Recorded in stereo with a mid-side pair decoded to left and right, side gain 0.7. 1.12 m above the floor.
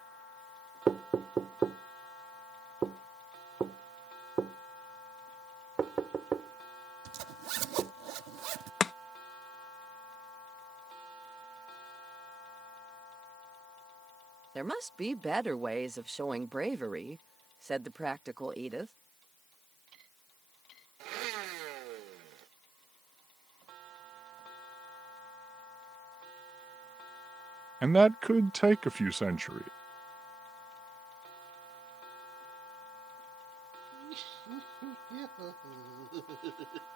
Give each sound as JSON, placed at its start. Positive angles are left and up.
{"t": 0.9, "sound": "knocking", "azimuth_deg": -30}
{"t": 7.0, "sound": "a zipper", "azimuth_deg": -70}
{"t": 8.8, "sound": "chopping", "azimuth_deg": 30}
{"t": 14.6, "sound": "a woman speaking", "azimuth_deg": -15}
{"t": 21.0, "sound": "a blender", "azimuth_deg": -65}
{"t": 27.8, "sound": "a man speaking", "azimuth_deg": -20}
{"t": 33.9, "sound": "laughter", "azimuth_deg": -65}